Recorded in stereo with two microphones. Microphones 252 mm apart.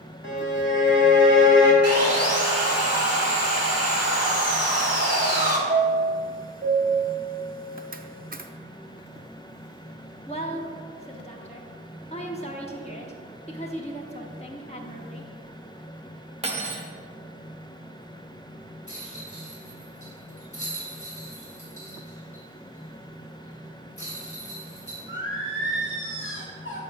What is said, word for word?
Well, said the doctor, I am sorry to hear it, because you do that sort of thing admirably.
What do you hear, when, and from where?
0.2 s a violin: 50° left (ahead or behind), 1.4 m
1.8 s sawing: 75° left (ahead or behind), 1.3 m
5.7 s a chime: 35° right (ahead or behind), 0.5 m
10.3 s a woman speaking: 25° left (ahead or behind), 0.7 m
16.4 s cutlery clinking: 25° right (ahead or behind), 1.0 m
18.9 s a rattle: 30° left (ahead or behind), 2.5 m
25.1 s singing: 50° left (ahead or behind), 1.9 m